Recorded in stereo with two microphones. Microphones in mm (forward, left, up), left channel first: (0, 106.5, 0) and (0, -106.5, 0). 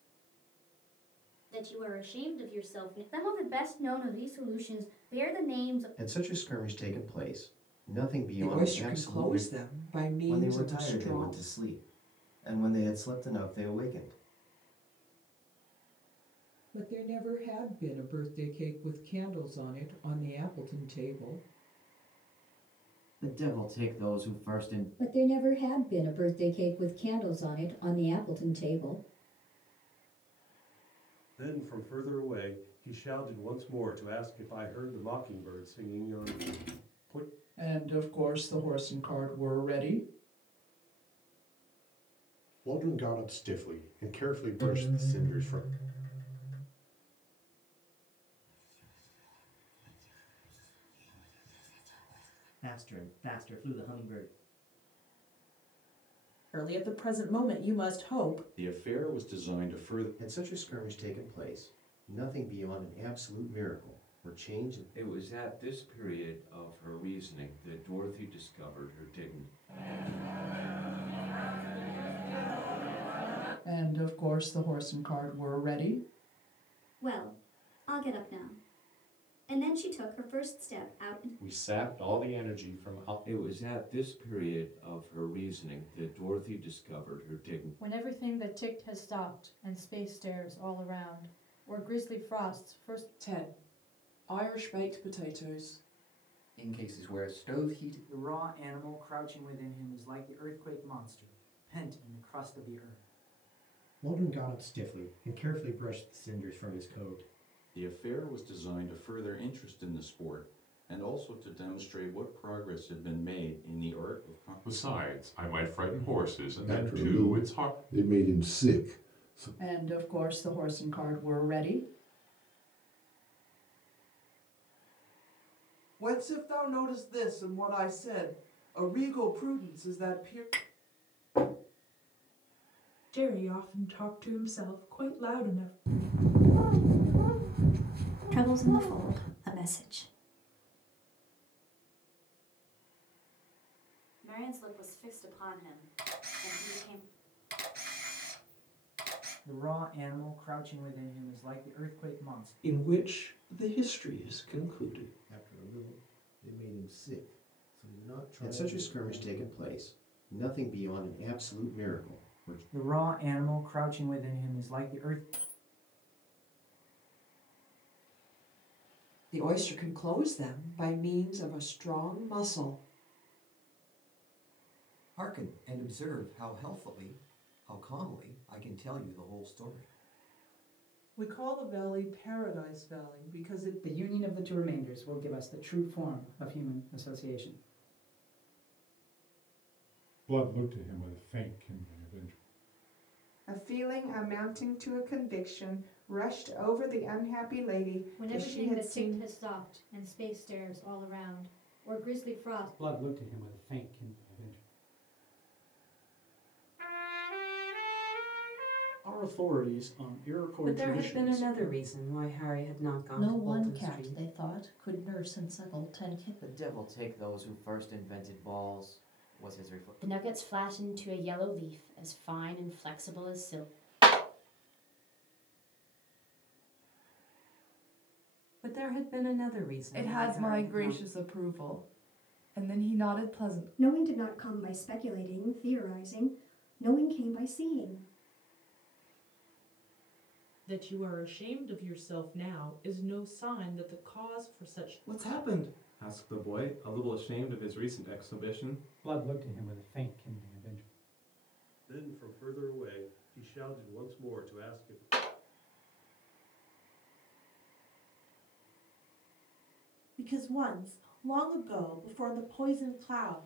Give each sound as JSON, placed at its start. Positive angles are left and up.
{"t": 1.5, "sound": "a woman speaking", "side_deg": -20, "distance_m": 2.5}
{"t": 3.1, "sound": "a woman speaking", "side_deg": -15, "distance_m": 1.2}
{"t": 6.0, "sound": "a man speaking", "side_deg": 5, "distance_m": 1.4}
{"t": 8.4, "sound": "a woman speaking", "side_deg": -30, "distance_m": 2.0}
{"t": 10.3, "sound": "a man speaking", "side_deg": 20, "distance_m": 1.0}
{"t": 16.7, "sound": "a woman speaking", "side_deg": -40, "distance_m": 2.0}
{"t": 23.2, "sound": "a man speaking", "side_deg": -10, "distance_m": 2.5}
{"t": 25.0, "sound": "a woman speaking", "side_deg": 35, "distance_m": 1.6}
{"t": 31.4, "sound": "a man speaking", "side_deg": 15, "distance_m": 1.0}
{"t": 36.2, "sound": "a rattle", "side_deg": 45, "distance_m": 1.1}
{"t": 37.6, "sound": "a woman speaking", "side_deg": -35, "distance_m": 1.7}
{"t": 42.6, "sound": "a man speaking", "side_deg": 40, "distance_m": 1.3}
{"t": 44.6, "sound": "a guitar", "side_deg": 15, "distance_m": 1.2}
{"t": 48.5, "sound": "whispering", "side_deg": -30, "distance_m": 2.5}
{"t": 52.6, "sound": "a man speaking", "side_deg": 45, "distance_m": 1.9}
{"t": 56.5, "sound": "a woman speaking", "side_deg": 20, "distance_m": 1.2}
{"t": 58.6, "sound": "a man speaking", "side_deg": -40, "distance_m": 1.3}
{"t": 60.2, "sound": "a man speaking", "side_deg": -35, "distance_m": 1.4}
{"t": 64.9, "sound": "a man speaking", "side_deg": 20, "distance_m": 2.0}
{"t": 69.7, "sound": "a microwave", "side_deg": -10, "distance_m": 0.9}
{"t": 73.7, "sound": "a woman speaking", "side_deg": 20, "distance_m": 1.0}
{"t": 77.0, "sound": "a woman speaking", "side_deg": 35, "distance_m": 1.7}
{"t": 81.4, "sound": "a man speaking", "side_deg": -30, "distance_m": 1.3}
{"t": 83.2, "sound": "a man speaking", "side_deg": 35, "distance_m": 2.0}
{"t": 87.8, "sound": "a woman speaking", "side_deg": 15, "distance_m": 1.2}
{"t": 93.2, "sound": "a woman speaking", "side_deg": 20, "distance_m": 1.4}
{"t": 96.6, "sound": "a man speaking", "side_deg": 20, "distance_m": 1.1}
{"t": 98.1, "sound": "a man speaking", "side_deg": -20, "distance_m": 1.5}
{"t": 104.0, "sound": "a man speaking", "side_deg": -40, "distance_m": 1.9}
{"t": 107.8, "sound": "a man speaking", "side_deg": 20, "distance_m": 1.4}
{"t": 114.7, "sound": "a man speaking", "side_deg": -15, "distance_m": 1.9}
{"t": 116.7, "sound": "a man speaking", "side_deg": -35, "distance_m": 2.5}
{"t": 119.6, "sound": "a woman speaking", "side_deg": -10, "distance_m": 1.6}
{"t": 126.0, "sound": "a woman speaking", "side_deg": 30, "distance_m": 1.5}
{"t": 130.5, "sound": "tapping", "side_deg": 10, "distance_m": 2.0}
{"t": 133.1, "sound": "a woman speaking", "side_deg": 15, "distance_m": 2.5}
{"t": 135.9, "sound": "a bird", "side_deg": -45, "distance_m": 0.5}
{"t": 138.3, "sound": "a woman speaking", "side_deg": 0, "distance_m": 2.0}
{"t": 144.2, "sound": "a woman speaking", "side_deg": 15, "distance_m": 2.0}
{"t": 146.0, "sound": "a camera shutter", "side_deg": -50, "distance_m": 1.4}
{"t": 149.4, "sound": "a man speaking", "side_deg": -25, "distance_m": 1.1}
{"t": 152.6, "sound": "a woman speaking", "side_deg": 30, "distance_m": 1.4}
{"t": 155.3, "sound": "a man speaking", "side_deg": -15, "distance_m": 2.5}
{"t": 158.4, "sound": "a man speaking", "side_deg": 25, "distance_m": 2.0}
{"t": 162.7, "sound": "a man speaking", "side_deg": -15, "distance_m": 1.2}
{"t": 165.3, "sound": "a dropped coin", "side_deg": -40, "distance_m": 1.6}
{"t": 169.3, "sound": "a woman speaking", "side_deg": 20, "distance_m": 1.8}
{"t": 175.2, "sound": "a man speaking", "side_deg": -20, "distance_m": 1.2}
{"t": 181.2, "sound": "a woman speaking", "side_deg": 15, "distance_m": 1.4}
{"t": 183.8, "sound": "a man speaking", "side_deg": 25, "distance_m": 1.5}
{"t": 190.3, "sound": "a man speaking", "side_deg": -40, "distance_m": 1.5}
{"t": 193.5, "sound": "a woman speaking", "side_deg": 15, "distance_m": 1.6}
{"t": 198.2, "sound": "a woman speaking", "side_deg": -25, "distance_m": 1.9}
{"t": 202.8, "sound": "a man speaking", "side_deg": -25, "distance_m": 1.8}
{"t": 206.8, "sound": "a trumpet", "side_deg": -45, "distance_m": 1.1}
{"t": 209.0, "sound": "a man speaking", "side_deg": -30, "distance_m": 1.5}
{"t": 210.7, "sound": "a woman speaking", "side_deg": 10, "distance_m": 2.0}
{"t": 213.2, "sound": "a woman speaking", "side_deg": 20, "distance_m": 1.0}
{"t": 216.4, "sound": "a man speaking", "side_deg": 20, "distance_m": 1.1}
{"t": 220.0, "sound": "a woman speaking", "side_deg": -25, "distance_m": 1.0}
{"t": 224.0, "sound": "a clap", "side_deg": -20, "distance_m": 1.2}
{"t": 228.6, "sound": "a woman speaking", "side_deg": -10, "distance_m": 1.0}
{"t": 229.9, "sound": "a woman speaking", "side_deg": -10, "distance_m": 1.1}
{"t": 233.8, "sound": "a woman speaking", "side_deg": 25, "distance_m": 2.5}
{"t": 240.7, "sound": "a woman speaking", "side_deg": -40, "distance_m": 1.8}
{"t": 245.1, "sound": "a man speaking", "side_deg": 20, "distance_m": 2.5}
{"t": 249.0, "sound": "a man speaking", "side_deg": -5, "distance_m": 1.5}
{"t": 251.9, "sound": "a man speaking", "side_deg": -15, "distance_m": 1.4}
{"t": 255.1, "sound": "a clap", "side_deg": 35, "distance_m": 1.8}
{"t": 260.2, "sound": "a woman speaking", "side_deg": -40, "distance_m": 1.3}